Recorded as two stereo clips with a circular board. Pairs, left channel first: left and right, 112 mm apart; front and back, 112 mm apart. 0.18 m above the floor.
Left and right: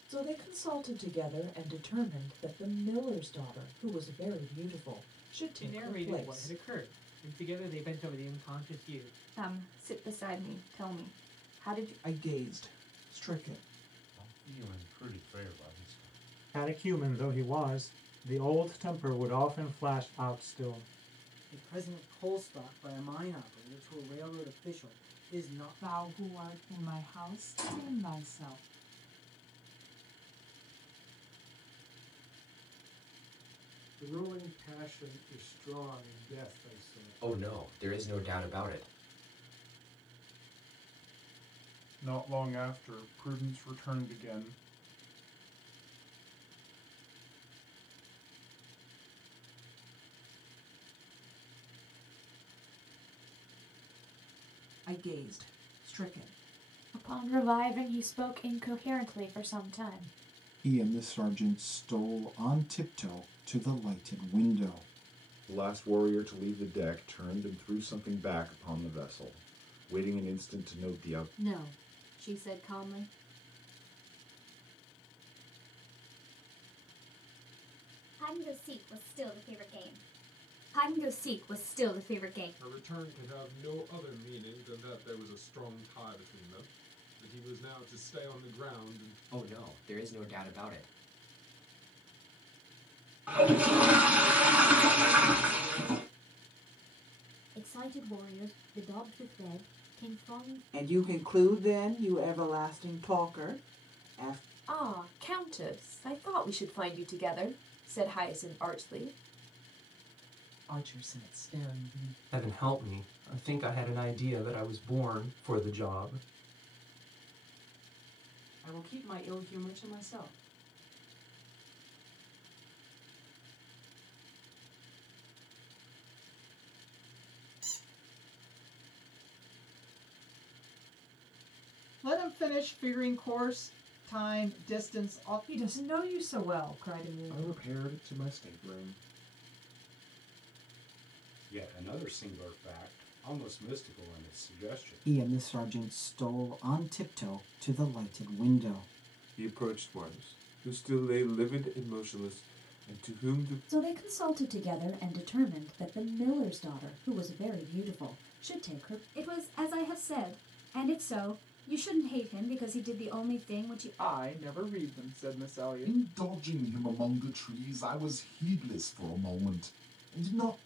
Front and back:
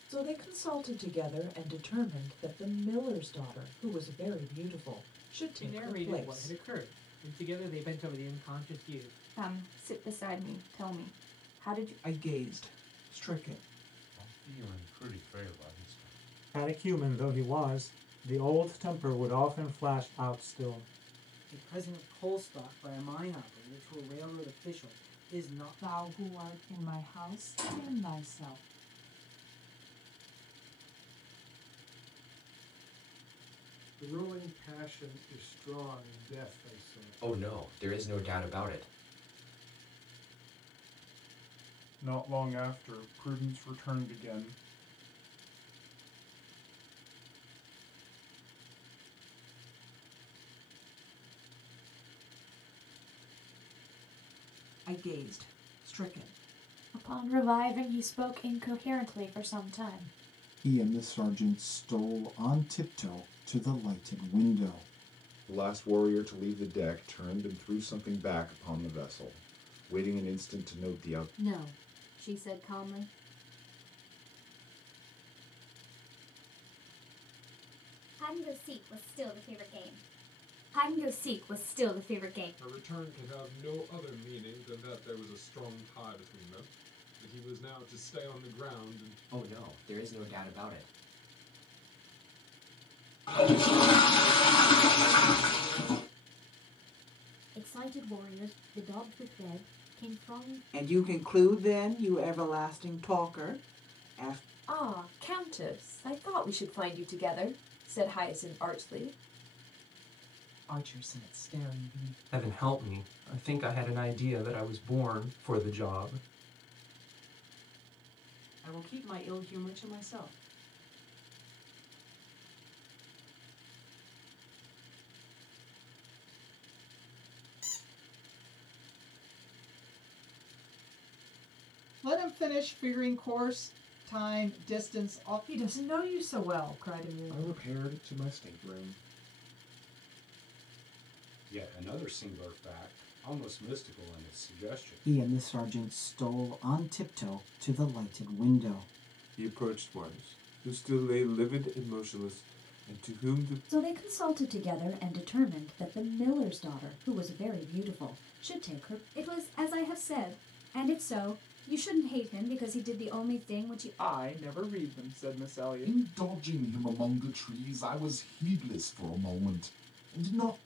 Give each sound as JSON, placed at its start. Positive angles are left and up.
{"t": 0.1, "sound": "a woman speaking", "azimuth_deg": -75, "distance_m": 1.6}
{"t": 5.6, "sound": "a man speaking", "azimuth_deg": 30, "distance_m": 1.7}
{"t": 9.4, "sound": "a woman speaking", "azimuth_deg": -30, "distance_m": 1.1}
{"t": 12.0, "sound": "a woman speaking", "azimuth_deg": -75, "distance_m": 1.9}
{"t": 14.2, "sound": "a man speaking", "azimuth_deg": -115, "distance_m": 1.9}
{"t": 16.5, "sound": "a man speaking", "azimuth_deg": -150, "distance_m": 1.0}
{"t": 21.5, "sound": "a man speaking", "azimuth_deg": -85, "distance_m": 1.1}
{"t": 25.8, "sound": "a woman speaking", "azimuth_deg": -25, "distance_m": 1.6}
{"t": 27.6, "sound": "a gunshot", "azimuth_deg": 145, "distance_m": 1.1}
{"t": 34.0, "sound": "a man speaking", "azimuth_deg": -120, "distance_m": 1.9}
{"t": 37.2, "sound": "a man speaking", "azimuth_deg": -105, "distance_m": 1.9}
{"t": 42.0, "sound": "a man speaking", "azimuth_deg": 15, "distance_m": 1.1}
{"t": 54.9, "sound": "a woman speaking", "azimuth_deg": -110, "distance_m": 2.5}
{"t": 56.9, "sound": "a woman speaking", "azimuth_deg": -145, "distance_m": 1.3}
{"t": 60.6, "sound": "a man speaking", "azimuth_deg": -5, "distance_m": 1.2}
{"t": 65.5, "sound": "a man speaking", "azimuth_deg": -30, "distance_m": 1.9}
{"t": 71.4, "sound": "a woman speaking", "azimuth_deg": -5, "distance_m": 1.2}
{"t": 78.2, "sound": "a woman speaking", "azimuth_deg": 135, "distance_m": 1.4}
{"t": 80.7, "sound": "a woman speaking", "azimuth_deg": 120, "distance_m": 1.2}
{"t": 82.6, "sound": "a man speaking", "azimuth_deg": -40, "distance_m": 2.0}
{"t": 89.3, "sound": "a man speaking", "azimuth_deg": -175, "distance_m": 1.2}
{"t": 93.3, "sound": "a toilet flushing", "azimuth_deg": -15, "distance_m": 0.6}
{"t": 97.5, "sound": "a woman speaking", "azimuth_deg": 120, "distance_m": 1.6}
{"t": 100.7, "sound": "a woman speaking", "azimuth_deg": -85, "distance_m": 1.5}
{"t": 104.7, "sound": "a woman speaking", "azimuth_deg": 10, "distance_m": 1.4}
{"t": 110.7, "sound": "a woman speaking", "azimuth_deg": -80, "distance_m": 1.8}
{"t": 112.3, "sound": "a woman speaking", "azimuth_deg": -100, "distance_m": 2.0}
{"t": 118.6, "sound": "a woman speaking", "azimuth_deg": 65, "distance_m": 1.4}
{"t": 127.6, "sound": "a squeak", "azimuth_deg": -110, "distance_m": 1.8}
{"t": 132.0, "sound": "a woman speaking", "azimuth_deg": 155, "distance_m": 2.0}
{"t": 135.5, "sound": "a woman speaking", "azimuth_deg": -110, "distance_m": 2.5}
{"t": 137.3, "sound": "a man speaking", "azimuth_deg": -130, "distance_m": 1.4}
{"t": 141.5, "sound": "a man speaking", "azimuth_deg": 140, "distance_m": 1.7}
{"t": 145.1, "sound": "a man speaking", "azimuth_deg": 0, "distance_m": 1.6}
{"t": 149.4, "sound": "a man speaking", "azimuth_deg": -135, "distance_m": 1.3}
{"t": 153.7, "sound": "a woman speaking", "azimuth_deg": -105, "distance_m": 1.3}
{"t": 159.2, "sound": "a woman speaking", "azimuth_deg": -25, "distance_m": 1.9}
{"t": 164.0, "sound": "a woman speaking", "azimuth_deg": -100, "distance_m": 1.2}
{"t": 165.8, "sound": "a man speaking", "azimuth_deg": -125, "distance_m": 2.0}